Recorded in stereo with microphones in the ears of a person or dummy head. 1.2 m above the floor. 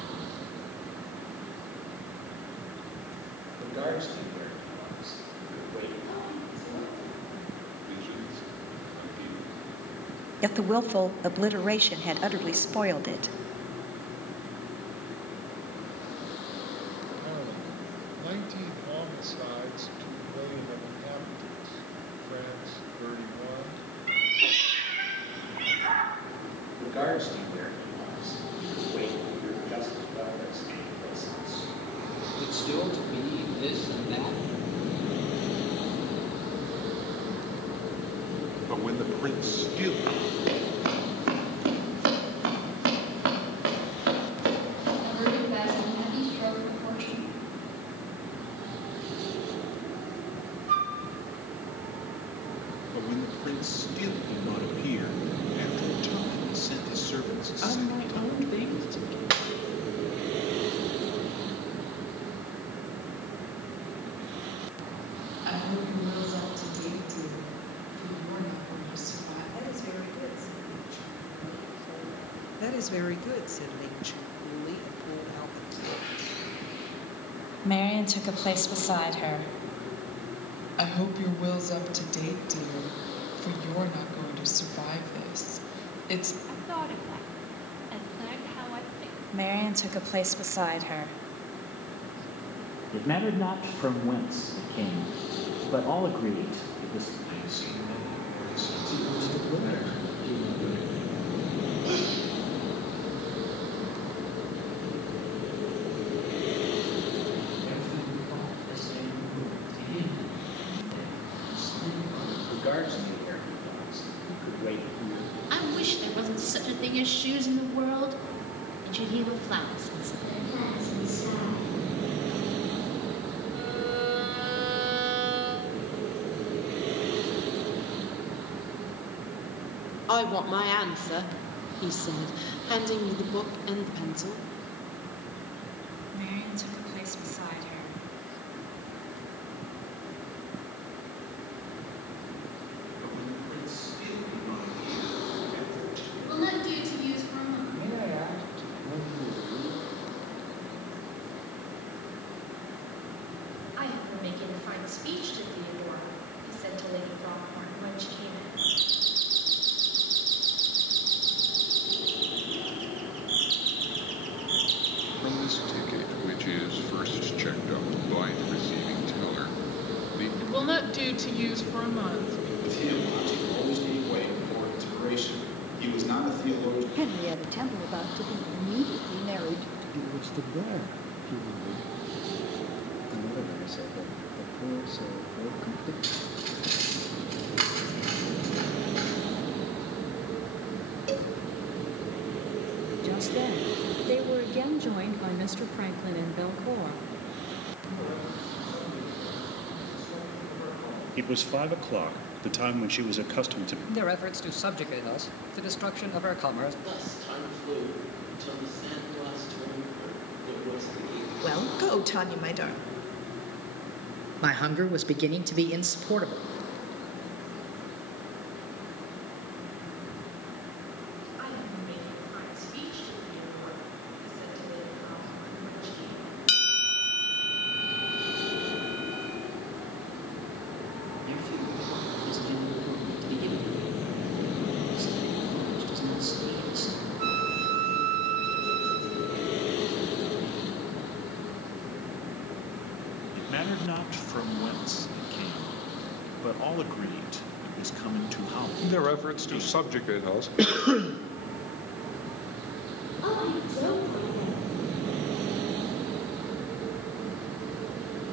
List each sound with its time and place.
3.6 s a man speaking: 25° right (ahead or behind), 4 m
6.0 s a woman speaking: 65° left (ahead or behind), 4 m
7.8 s a man speaking: 80° right, 2 m
10.4 s a woman speaking: 10° right (ahead or behind), 0.7 m
17.2 s a man speaking: 45° right (ahead or behind), 1.3 m
24.1 s a cat meowing: 45° right (ahead or behind), 1.0 m
26.8 s a man speaking: centre (ahead or behind), 4.5 m
32.4 s a man speaking: 25° left (ahead or behind), 1.9 m
38.7 s a man speaking: 10° right (ahead or behind), 0.8 m
40.1 s running footsteps: 65° right (ahead or behind), 3 m
45.0 s a woman speaking: 45° right (ahead or behind), 7.5 m
50.7 s a flute: 45° right (ahead or behind), 2 m
52.9 s a man speaking: 60° left (ahead or behind), 1.1 m
57.6 s a woman speaking: 75° left (ahead or behind), 0.8 m
59.3 s breaking glass: 60° right (ahead or behind), 1.0 m
65.5 s a woman speaking: 70° right (ahead or behind), 6 m
69.5 s a woman speaking: 55° left (ahead or behind), 4.5 m
72.6 s a woman speaking: 70° left (ahead or behind), 0.7 m
75.7 s a squeak: 85° left, 9 m
77.6 s a woman speaking: 30° left (ahead or behind), 1.3 m
80.8 s a woman speaking: 45° left (ahead or behind), 1.8 m
86.5 s a woman speaking: 5° right (ahead or behind), 1.0 m
89.3 s a woman speaking: 15° right (ahead or behind), 0.7 m
92.9 s a man speaking: 15° left (ahead or behind), 0.9 m
97.2 s a man speaking: 75° left (ahead or behind), 6.5 m
98.9 s a man speaking: 55° left (ahead or behind), 3 m
101.8 s a sneeze: 40° right (ahead or behind), 6.5 m
107.6 s a man speaking: 45° left (ahead or behind), 6.5 m
112.5 s a man speaking: 60° left (ahead or behind), 1.3 m
115.5 s a woman speaking: 70° right (ahead or behind), 1.7 m
120.2 s a woman speaking: 85° left, 7 m
123.5 s a violin: 75° right (ahead or behind), 0.9 m
130.1 s a woman speaking: 25° left (ahead or behind), 1.1 m
136.1 s a woman speaking: 65° right (ahead or behind), 1.8 m
143.0 s a man speaking: 50° right (ahead or behind), 5 m
146.2 s a woman speaking: 75° left (ahead or behind), 7 m
147.7 s a man speaking: 30° right (ahead or behind), 1.9 m
153.8 s a woman speaking: 70° right (ahead or behind), 3.5 m
158.6 s a doorbell: 75° right (ahead or behind), 2 m
165.2 s a man speaking: 55° left (ahead or behind), 0.7 m
170.4 s a woman speaking: 5° left (ahead or behind), 1.0 m
172.6 s a man speaking: 70° left (ahead or behind), 3.5 m
176.9 s a woman speaking: 10° right (ahead or behind), 0.5 m
179.9 s a man speaking: 35° right (ahead or behind), 0.6 m
183.1 s a man speaking: 25° left (ahead or behind), 0.8 m
186.0 s cutlery clinking: 45° right (ahead or behind), 2 m
191.1 s a cowbell: 40° right (ahead or behind), 0.7 m
193.0 s a woman speaking: 50° right (ahead or behind), 0.8 m
197.8 s a man speaking: 75° left (ahead or behind), 4 m
201.2 s a man speaking: 45° right (ahead or behind), 0.7 m
203.9 s a man speaking: 75° left (ahead or behind), 0.7 m
206.8 s a woman speaking: 40° right (ahead or behind), 3.5 m
211.4 s a woman speaking: 55° left (ahead or behind), 1.1 m
214.4 s a man speaking: 55° right (ahead or behind), 0.6 m
221.4 s a woman speaking: 85° right, 6.5 m
226.5 s a bell: 55° left (ahead or behind), 1.9 m
231.3 s a man speaking: 80° right, 4 m
237.2 s a flute: 45° right (ahead or behind), 1.2 m
243.3 s a man speaking: 85° left, 0.7 m
248.8 s a man speaking: 65° left (ahead or behind), 0.6 m
250.6 s a cough: centre (ahead or behind), 0.5 m
253.2 s a woman speaking: 80° left, 3 m